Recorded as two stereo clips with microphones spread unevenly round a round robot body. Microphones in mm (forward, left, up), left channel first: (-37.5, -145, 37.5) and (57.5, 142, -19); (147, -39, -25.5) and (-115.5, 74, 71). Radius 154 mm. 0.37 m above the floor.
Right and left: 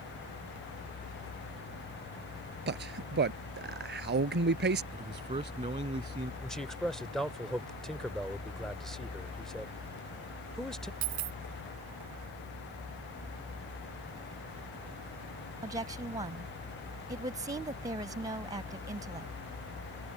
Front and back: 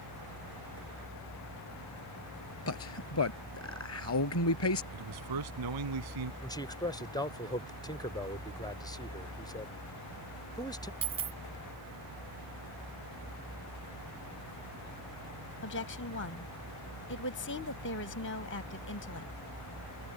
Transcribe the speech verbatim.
But, but, how can we pay? It was first knowingly seen. When she expressed a doubtful hope that Tinkerbell would be glad to see her, he said, "Who is Tinkerbell?" Objection one. It would seem that there is no active intellect.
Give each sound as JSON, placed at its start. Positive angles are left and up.
{"t": 2.7, "sound": "a man speaking", "azimuth_deg": 15}
{"t": 4.9, "sound": "a man speaking", "azimuth_deg": 145}
{"t": 6.4, "sound": "a man speaking", "azimuth_deg": -5}
{"t": 11.0, "sound": "a dropped coin", "azimuth_deg": 85}
{"t": 15.6, "sound": "a woman speaking", "azimuth_deg": 0}